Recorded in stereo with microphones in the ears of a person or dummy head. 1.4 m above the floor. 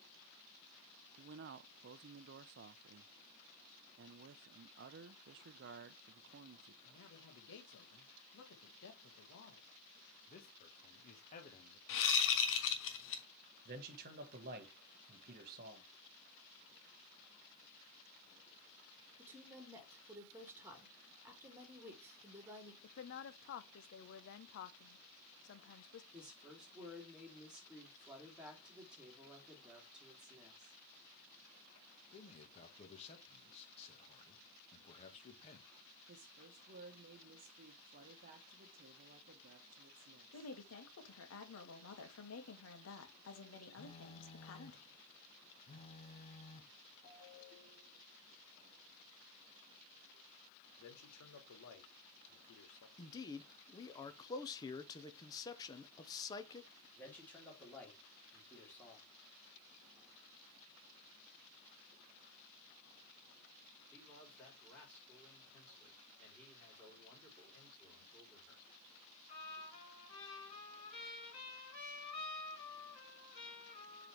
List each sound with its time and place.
1.2 s a man speaking: 55° right (ahead or behind), 0.5 m
6.8 s a man speaking: 65° left (ahead or behind), 1.8 m
10.3 s a man speaking: 45° left (ahead or behind), 1.2 m
11.9 s a whoosh: 70° left (ahead or behind), 1.4 m
13.7 s a man speaking: 50° right (ahead or behind), 1.5 m
19.2 s a woman speaking: 10° right (ahead or behind), 2.5 m
22.8 s a woman speaking: 60° left (ahead or behind), 0.8 m
26.1 s a woman speaking: centre (ahead or behind), 2.5 m
32.1 s a man speaking: 35° left (ahead or behind), 1.5 m
36.1 s a woman speaking: 45° right (ahead or behind), 1.0 m
40.3 s a woman speaking: 75° left (ahead or behind), 1.9 m
43.8 s a phone buzzing: 35° left (ahead or behind), 0.7 m
47.0 s a ringtone: 45° left (ahead or behind), 3.5 m
50.8 s a man speaking: 85° left, 2 m
53.0 s a man speaking: 25° left (ahead or behind), 0.8 m
57.0 s a man speaking: 10° left (ahead or behind), 3 m
63.9 s a man speaking: 10° left (ahead or behind), 4.5 m
69.3 s a trumpet: 30° left (ahead or behind), 5 m